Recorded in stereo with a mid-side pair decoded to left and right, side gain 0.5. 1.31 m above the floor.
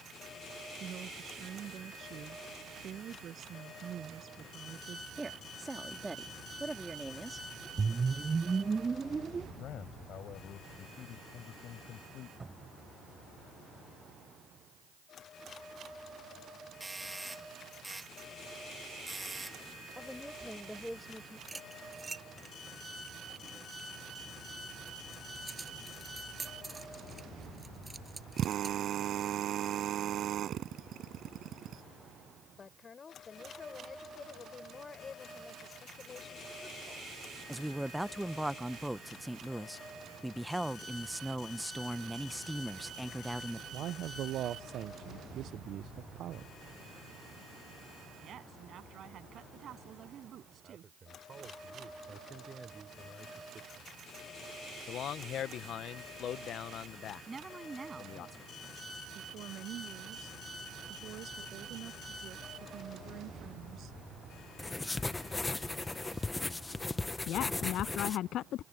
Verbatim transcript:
Dorothy turned that shoe. Fairy bristling news for powerful. Here, Sally, Betty, whatever your name is. Grant, however, repeated everything completely. Of a new plane behaves me to. As we were about to embark on boats at Saint Louis, we beheld in the snow and storm many steamers anchored out in the... Why has the law sanctioned this abuse of power? Yes, and after I had cut the tassels of his boots, too. The long hair behind flowed down on the back. Never mind now, the Oxford. Before many years, the boys were old enough to drift with their neighboring friends. Yes, and after I had cut the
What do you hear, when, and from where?
0.8 s a woman speaking: 50° right
5.2 s a woman speaking: 15° right
7.8 s a whoosh: 25° right
9.6 s a man speaking: 65° left
12.4 s a cupboard door: 20° right
16.8 s a doorbell: 15° right
19.9 s a woman speaking: 5° left
21.5 s cutlery clinking: 15° right
28.4 s a drill: 60° right
32.6 s a woman speaking: 40° left
37.5 s a man speaking: straight ahead
43.7 s a man speaking: 65° right
48.2 s a woman speaking: 55° right
50.6 s a man speaking: 35° right
52.1 s a man speaking: 30° right
54.9 s a man speaking: 60° left
57.3 s a woman speaking: 20° right
59.1 s a woman speaking: 65° right
64.6 s writing: 20° left
67.3 s a woman speaking: 65° left